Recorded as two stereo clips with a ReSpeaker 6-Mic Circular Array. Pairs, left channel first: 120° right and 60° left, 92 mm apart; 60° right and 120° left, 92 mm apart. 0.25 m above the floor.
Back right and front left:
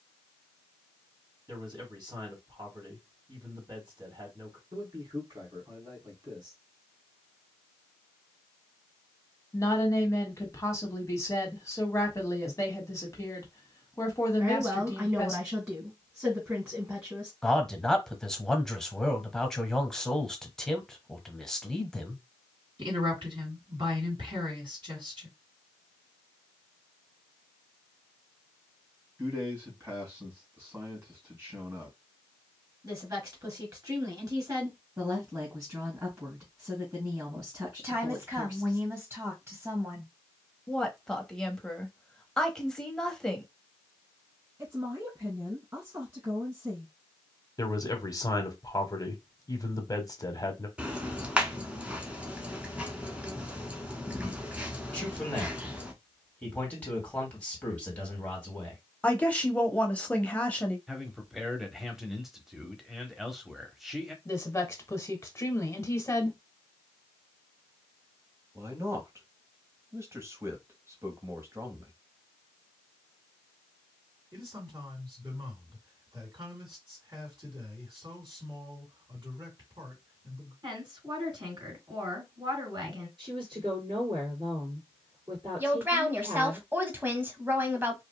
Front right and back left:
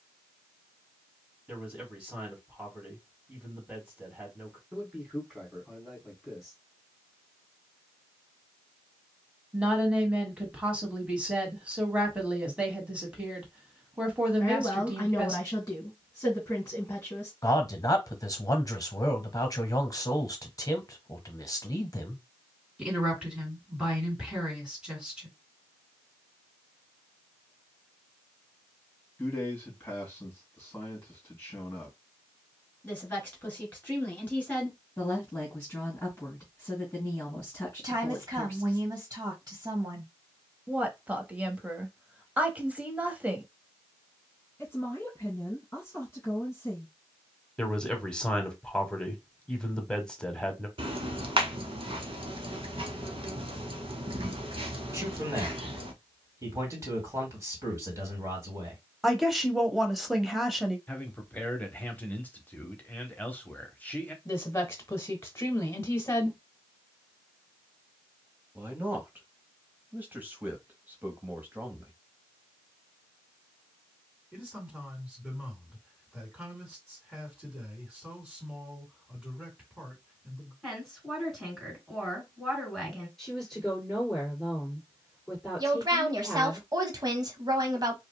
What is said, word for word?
There was every sign of poverty. Even the bedstead had no... It would be Hoopdriver on a night like this. Not an amen could possibly be said, so rapidly as they had disappeared. Wherefore the Very master well, deemed I know best... what I shall do, said the prince impetuous. God did not put this wondrous world about your young souls to tempt or to mislead them. He interrupted him by an imperious gesture. Two days had passed since the scientist had shown up. This vexed Pussy extremely, and he said, The left leg was drawn upward, so that the knee almost touched. Time has come pierces. When you must talk to someone. What, thought the emperor, I can see nothing. It's my opinion, us not to go and see. There was every sign of poverty. Even the bedstead had no... Shoot from there. He pointed to a clump of spruce a dozen rods away. I guess she won't want to sling hash any... Having prepared at Hampton Institute and elsewhere, she... This vexed Pussy extremely, and he said... Why not? Mister Swift spoke more strongly. It is sometimes bemoaned that economists have today so small a direct part in the... Hence, water tankard, or water wagon. She was to go nowhere alone, without... You'll drown yourself, or the twins, rowing about...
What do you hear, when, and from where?
1.5 s a man speaking: 45° left, 2.5 m
4.7 s a man speaking: 30° left, 2.5 m
9.5 s a woman speaking: 170° right, 1.6 m
14.4 s a woman speaking: straight ahead, 2.5 m
17.4 s a man speaking: 40° right, 1.1 m
22.8 s a woman speaking: 40° left, 3 m
29.2 s a man speaking: 5° left, 2.5 m
32.8 s a woman speaking: 10° left, 2.5 m
35.0 s a woman speaking: 5° left, 2.5 m
37.8 s a woman speaking: 115° left, 1.8 m
40.7 s a woman speaking: 165° left, 1.0 m
44.6 s a woman speaking: straight ahead, 2.5 m
47.6 s a man speaking: 135° right, 1.1 m
50.8 s ticking: 135° left, 1.0 m
54.9 s a man speaking: 170° left, 2.5 m
59.0 s a woman speaking: 155° right, 0.9 m
60.9 s a man speaking: 25° right, 1.0 m
64.2 s a woman speaking: 90° right, 1.0 m
68.5 s a man speaking: 70° left, 1.2 m
74.3 s a man speaking: 35° left, 3 m
80.6 s a woman speaking: 30° left, 3 m
83.2 s a woman speaking: 30° left, 2.5 m
85.6 s a woman speaking: 115° left, 1.2 m